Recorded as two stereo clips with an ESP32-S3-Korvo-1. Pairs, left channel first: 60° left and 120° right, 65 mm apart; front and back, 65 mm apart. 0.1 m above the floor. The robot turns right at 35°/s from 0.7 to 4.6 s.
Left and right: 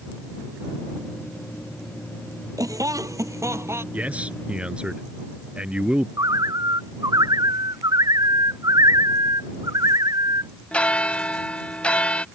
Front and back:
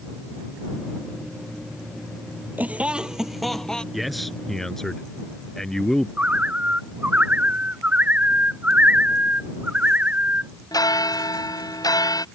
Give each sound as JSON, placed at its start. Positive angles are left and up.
{"t": 2.6, "sound": "laughter", "azimuth_deg": -120}
{"t": 3.9, "sound": "a man speaking", "azimuth_deg": -100}
{"t": 6.2, "sound": "a bird", "azimuth_deg": -115}
{"t": 10.7, "sound": "a bell", "azimuth_deg": -10}